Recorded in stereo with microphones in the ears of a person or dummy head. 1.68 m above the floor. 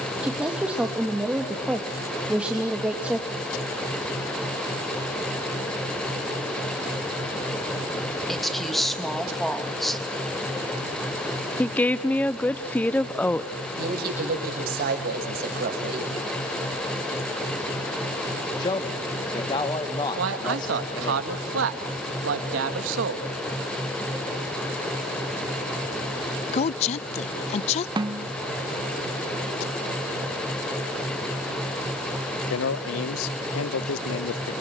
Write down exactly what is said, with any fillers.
She placed herself in the middle of the court, where she made a great circle. Excuse small falls. He gave me a good feed of oats. Innkeeper looked at him sideways and said gruffly, "Show me that thou art not." Why, I thought Potter flat, like that of soul. Go gently and gently. General Ames pinned at his man with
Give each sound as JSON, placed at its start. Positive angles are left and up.
{"t": 0.2, "sound": "a woman speaking", "side_deg": -5, "distance_m": 3.0}
{"t": 8.3, "sound": "a woman speaking", "side_deg": 0, "distance_m": 2.5}
{"t": 11.6, "sound": "a woman speaking", "side_deg": 10, "distance_m": 0.7}
{"t": 13.8, "sound": "a woman speaking", "side_deg": -50, "distance_m": 7.5}
{"t": 18.6, "sound": "a man speaking", "side_deg": 30, "distance_m": 1.9}
{"t": 20.2, "sound": "a man speaking", "side_deg": -70, "distance_m": 2.5}
{"t": 26.5, "sound": "a woman speaking", "side_deg": 40, "distance_m": 0.5}
{"t": 28.0, "sound": "a snare drum", "side_deg": -20, "distance_m": 1.0}
{"t": 32.5, "sound": "a man speaking", "side_deg": 80, "distance_m": 0.8}